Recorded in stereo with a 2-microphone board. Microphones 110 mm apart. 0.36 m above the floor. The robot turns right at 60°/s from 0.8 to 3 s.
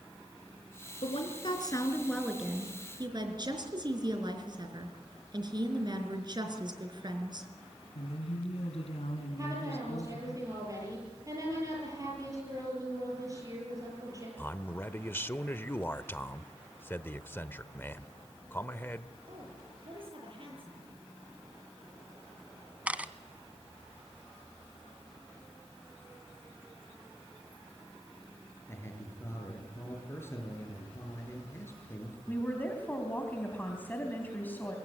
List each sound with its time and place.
1.0 s a woman speaking: 100° left, 4 m; by 7.5 s 140° right, 4 m
8.0 s a woman speaking: 70° left (ahead or behind), 3.5 m
9.4 s a woman speaking: 30° right (ahead or behind), 9.5 m
14.4 s a man speaking: 20° left (ahead or behind), 0.8 m
19.3 s a woman speaking: 50° right (ahead or behind), 9.5 m
22.9 s a camera shutter: 10° right (ahead or behind), 1.0 m
28.7 s a man speaking: 20° left (ahead or behind), 6.5 m
32.3 s a woman speaking: 15° left (ahead or behind), 3 m